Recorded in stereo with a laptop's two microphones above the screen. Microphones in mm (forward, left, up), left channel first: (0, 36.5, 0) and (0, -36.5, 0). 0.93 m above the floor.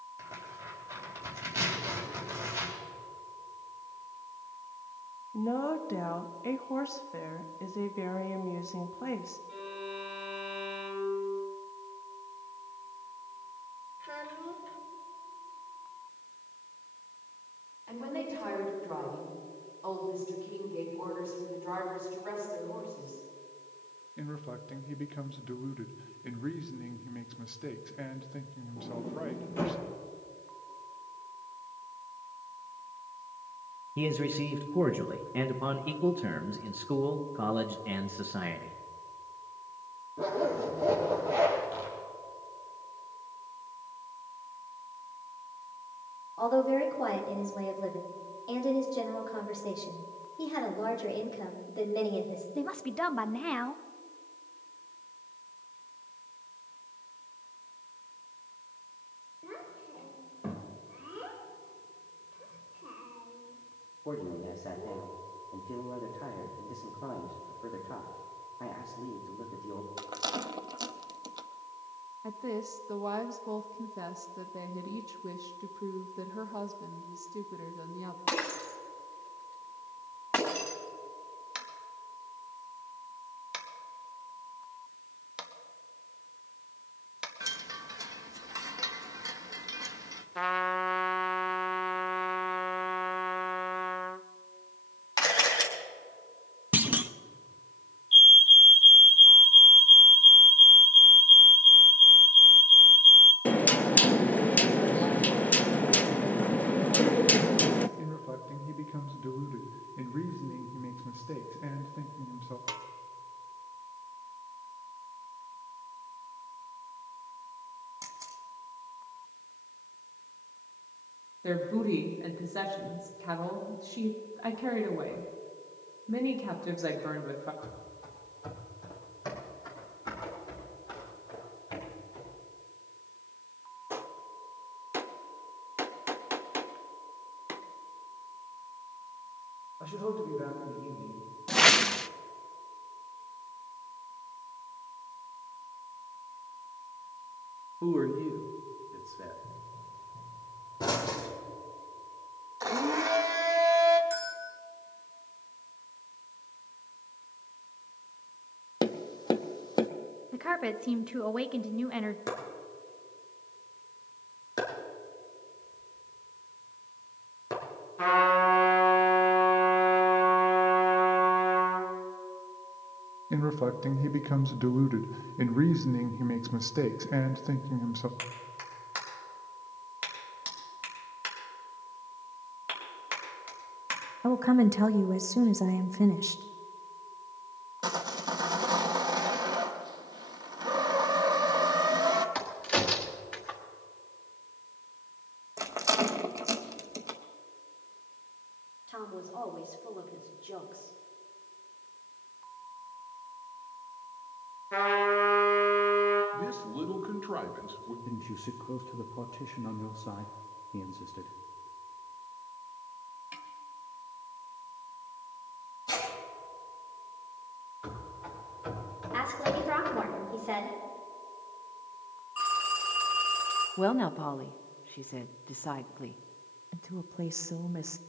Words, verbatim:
No doubt a horse fair is a very amusing place. And when they tired of driving, old Mister King gave orders for the drivers to rest their horses. In reflecting, he becomes deluded. In reasoning, he makes mistakes, and thinking himself right. He is received cordially and upon equal terms in school, college, and society. Although very quiet in his way of living, and in his general conversation, he had a larger income than many in his... They must be done by now. Fortunately, I sat down, and feeling rather tired and disinclined for further talk, I asked leave to look at the old... At this, the wives both confessed that they had each wished to prove that her husband was stupider than the other. He becomes deluded. In reasoning, he makes mistakes, and thinking himself... Their booty and possessions, cattle, sheep, I carried away. Many captives I burned with fire. I should hope to be back in the evening. Who are you, good Sven? The carpet seemed to awaken to new energy. In reflecting, he becomes deluded. In reasoning, he makes mistakes, and thinking himself... I will come and tell you as soon as I am finished. Tom was always full of his jokes. This little contrivance... Didn't you sit close to the partition on your side? He insisted. Ask Lady Throckmorton, he said. Well now, Polly, she said decidedly. Into a place so mysterious.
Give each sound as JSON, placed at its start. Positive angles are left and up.
{"t": 0.2, "sound": "tearing paper", "side_deg": -40, "distance_m": 4.0}
{"t": 5.3, "sound": "a woman speaking", "side_deg": 45, "distance_m": 1.1}
{"t": 9.5, "sound": "a violin", "side_deg": 0, "distance_m": 6.5}
{"t": 14.0, "sound": "a child speaking", "side_deg": -25, "distance_m": 3.0}
{"t": 17.9, "sound": "a woman speaking", "side_deg": -30, "distance_m": 7.0}
{"t": 24.2, "sound": "a man speaking", "side_deg": -10, "distance_m": 1.5}
{"t": 28.8, "sound": "a sliding door", "side_deg": 35, "distance_m": 4.0}
{"t": 34.0, "sound": "a man speaking", "side_deg": -30, "distance_m": 0.6}
{"t": 40.2, "sound": "a zipper", "side_deg": -35, "distance_m": 5.0}
{"t": 46.4, "sound": "a woman speaking", "side_deg": 65, "distance_m": 2.5}
{"t": 52.5, "sound": "a woman speaking", "side_deg": 15, "distance_m": 0.8}
{"t": 59.4, "sound": "a child speaking", "side_deg": -25, "distance_m": 2.0}
{"t": 64.0, "sound": "a man speaking", "side_deg": 60, "distance_m": 1.3}
{"t": 70.0, "sound": "a rattle", "side_deg": -75, "distance_m": 0.6}
{"t": 72.2, "sound": "a woman speaking", "side_deg": -55, "distance_m": 0.9}
{"t": 78.3, "sound": "breaking glass", "side_deg": 30, "distance_m": 2.5}
{"t": 81.5, "sound": "tapping", "side_deg": -15, "distance_m": 1.8}
{"t": 87.4, "sound": "a chime", "side_deg": -55, "distance_m": 0.7}
{"t": 90.3, "sound": "a trumpet", "side_deg": 5, "distance_m": 0.5}
{"t": 95.2, "sound": "a camera shutter", "side_deg": 65, "distance_m": 2.5}
{"t": 96.7, "sound": "a clunk", "side_deg": -25, "distance_m": 0.7}
{"t": 98.1, "sound": "a fire alarm", "side_deg": 0, "distance_m": 1.4}
{"t": 103.5, "sound": "knocking", "side_deg": 25, "distance_m": 0.6}
{"t": 108.0, "sound": "a man speaking", "side_deg": -30, "distance_m": 1.5}
{"t": 112.7, "sound": "a snare drum", "side_deg": -75, "distance_m": 0.7}
{"t": 118.0, "sound": "a camera shutter", "side_deg": -45, "distance_m": 1.5}
{"t": 121.4, "sound": "a woman speaking", "side_deg": -55, "distance_m": 1.6}
{"t": 127.6, "sound": "running footsteps", "side_deg": 60, "distance_m": 2.0}
{"t": 133.9, "sound": "a gunshot", "side_deg": -35, "distance_m": 0.7}
{"t": 139.8, "sound": "a man speaking", "side_deg": -20, "distance_m": 4.0}
{"t": 141.5, "sound": "a whoosh", "side_deg": 5, "distance_m": 0.6}
{"t": 147.8, "sound": "a man speaking", "side_deg": -40, "distance_m": 1.0}
{"t": 149.4, "sound": "a pop", "side_deg": 85, "distance_m": 2.5}
{"t": 152.6, "sound": "a blender", "side_deg": -55, "distance_m": 1.1}
{"t": 154.1, "sound": "a bell", "side_deg": -35, "distance_m": 5.0}
{"t": 158.8, "sound": "tapping", "side_deg": 80, "distance_m": 0.6}
{"t": 160.3, "sound": "a woman speaking", "side_deg": -15, "distance_m": 0.7}
{"t": 162.3, "sound": "chopping", "side_deg": 60, "distance_m": 3.5}
{"t": 168.0, "sound": "a trumpet", "side_deg": 30, "distance_m": 6.5}
{"t": 173.3, "sound": "a man speaking", "side_deg": -55, "distance_m": 0.9}
{"t": 178.2, "sound": "a clap", "side_deg": -25, "distance_m": 4.5}
{"t": 184.2, "sound": "a woman speaking", "side_deg": -45, "distance_m": 0.7}
{"t": 187.8, "sound": "sawing", "side_deg": -80, "distance_m": 0.9}
{"t": 192.3, "sound": "a crack", "side_deg": 20, "distance_m": 1.5}
{"t": 195.6, "sound": "a rattle", "side_deg": -50, "distance_m": 0.8}
{"t": 198.9, "sound": "a woman speaking", "side_deg": -25, "distance_m": 2.5}
{"t": 204.7, "sound": "a trumpet", "side_deg": 30, "distance_m": 5.0}
{"t": 206.3, "sound": "a man speaking", "side_deg": -30, "distance_m": 1.1}
{"t": 208.1, "sound": "a man speaking", "side_deg": 55, "distance_m": 0.8}
{"t": 213.3, "sound": "a snare drum", "side_deg": -25, "distance_m": 1.3}
{"t": 215.9, "sound": "tearing paper", "side_deg": 70, "distance_m": 5.0}
{"t": 217.8, "sound": "running footsteps", "side_deg": -15, "distance_m": 6.0}
{"t": 219.1, "sound": "a woman speaking", "side_deg": -25, "distance_m": 3.5}
{"t": 222.4, "sound": "a phone ringing", "side_deg": -25, "distance_m": 6.0}
{"t": 223.8, "sound": "a woman speaking", "side_deg": 25, "distance_m": 0.6}
{"t": 226.7, "sound": "a woman speaking", "side_deg": -40, "distance_m": 0.6}